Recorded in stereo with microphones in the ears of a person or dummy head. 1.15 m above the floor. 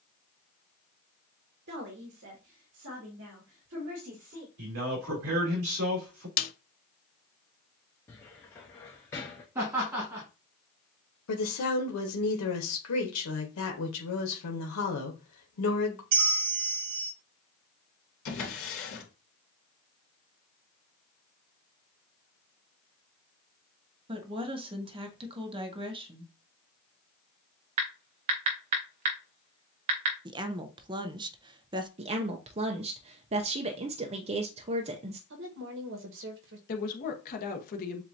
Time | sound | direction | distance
1.7 | a woman speaking | 70° right (ahead or behind) | 1.3 m
4.6 | a man speaking | 60° right (ahead or behind) | 3 m
6.4 | a snare drum | 45° left (ahead or behind) | 0.6 m
8.1 | a cupboard door | 15° left (ahead or behind) | 0.6 m
9.6 | laughter | 15° right (ahead or behind) | 1.7 m
11.3 | a woman speaking | 90° left | 1.3 m
16.1 | a bell | 50° right (ahead or behind) | 0.8 m
18.2 | a drawer | 70° left (ahead or behind) | 2.5 m
24.1 | a woman speaking | 30° right (ahead or behind) | 1.3 m
27.8 | typing on a keyboard | 30° right (ahead or behind) | 0.7 m
30.2 | a woman speaking | 25° right (ahead or behind) | 0.6 m
32.0 | a woman speaking | 40° right (ahead or behind) | 0.6 m
35.3 | a woman speaking | 70° right (ahead or behind) | 1.3 m
36.7 | a woman speaking | 45° left (ahead or behind) | 1.3 m